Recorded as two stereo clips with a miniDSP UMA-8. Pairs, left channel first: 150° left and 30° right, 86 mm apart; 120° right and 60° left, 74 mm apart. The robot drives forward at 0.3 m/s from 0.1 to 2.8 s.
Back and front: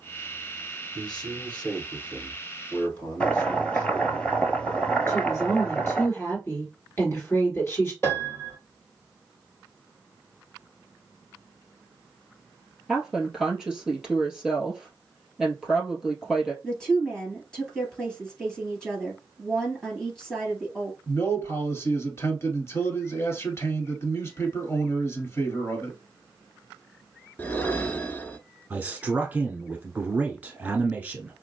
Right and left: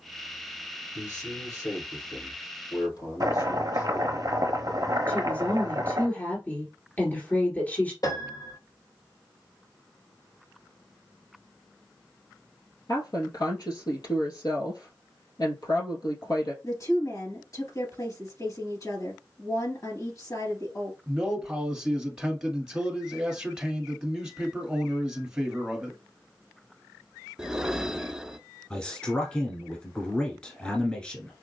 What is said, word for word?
He seemed safe with them, whereupon he switched. She was only too happy and afraid that she should... Half unconsciously to herself, and probably quite a... The two men took their places facing each other, one on each side of the oak. No policy is attempted until it is ascertained that the newspaper owner is in favor of it. I struck in with great animation.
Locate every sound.
0.9 s a man speaking: 135° right, 2.5 m; by 4.2 s 140° right, 3 m
3.2 s chopping: 75° left, 0.6 m
5.1 s a woman speaking: 175° right, 2.0 m
8.0 s a piano: 145° right, 3.5 m
12.9 s a woman speaking: 120° right, 3 m
16.6 s a woman speaking: 130° right, 2.5 m
21.1 s a man speaking: 130° left, 1.5 m
27.4 s a whoosh: 125° left, 0.5 m
28.7 s a man speaking: 70° right, 1.2 m